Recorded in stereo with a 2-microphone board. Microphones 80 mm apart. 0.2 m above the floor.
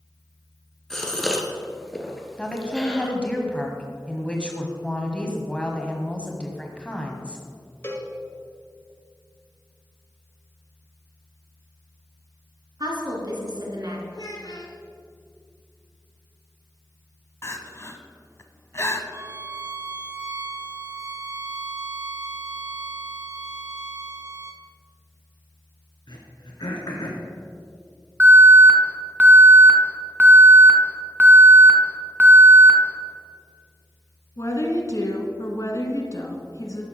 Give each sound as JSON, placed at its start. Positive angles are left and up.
{"t": 0.9, "sound": "a gasp", "side_deg": 10, "distance_m": 1.4}
{"t": 2.4, "sound": "a woman speaking", "side_deg": 15, "distance_m": 1.5}
{"t": 7.8, "sound": "a cowbell", "side_deg": 30, "distance_m": 1.1}
{"t": 12.8, "sound": "a woman speaking", "side_deg": -60, "distance_m": 3.0}
{"t": 14.1, "sound": "a child speaking", "side_deg": 55, "distance_m": 1.3}
{"t": 17.4, "sound": "crying", "side_deg": 35, "distance_m": 0.9}
{"t": 19.1, "sound": "a violin", "side_deg": -35, "distance_m": 1.1}
{"t": 26.1, "sound": "throat clearing", "side_deg": 60, "distance_m": 2.0}
{"t": 28.2, "sound": "an alarm", "side_deg": -20, "distance_m": 1.5}
{"t": 34.4, "sound": "a woman speaking", "side_deg": 45, "distance_m": 1.8}